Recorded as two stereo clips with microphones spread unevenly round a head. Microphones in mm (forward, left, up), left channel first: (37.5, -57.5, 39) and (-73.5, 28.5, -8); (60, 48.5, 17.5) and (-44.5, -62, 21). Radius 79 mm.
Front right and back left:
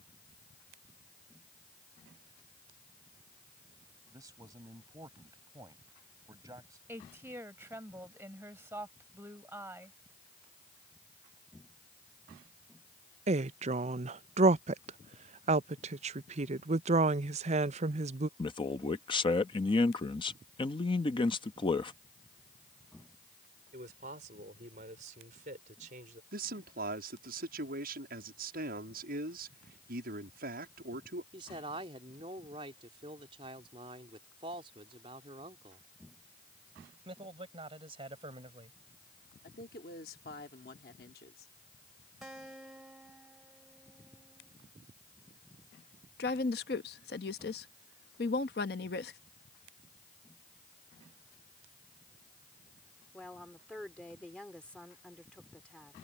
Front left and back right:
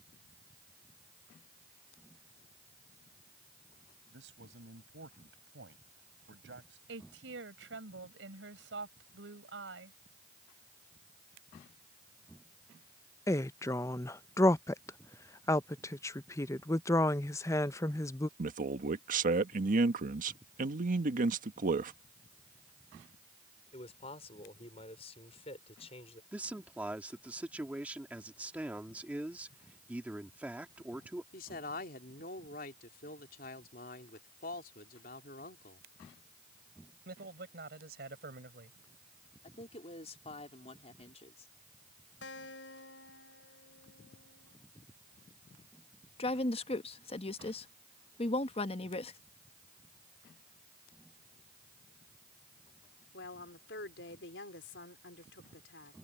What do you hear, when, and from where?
4.1 s a man speaking: 150° right
6.9 s a woman speaking: 140° right
13.3 s a woman speaking: 115° left
18.4 s a man speaking: 100° right
23.7 s a man speaking: 100° left
26.3 s a man speaking: 145° left
31.3 s a man speaking: 80° left
37.0 s a man speaking: 165° right
39.4 s a woman speaking: 5° right
42.2 s a guitar: 55° left
46.2 s a woman speaking: 5° right
53.1 s a woman speaking: 50° left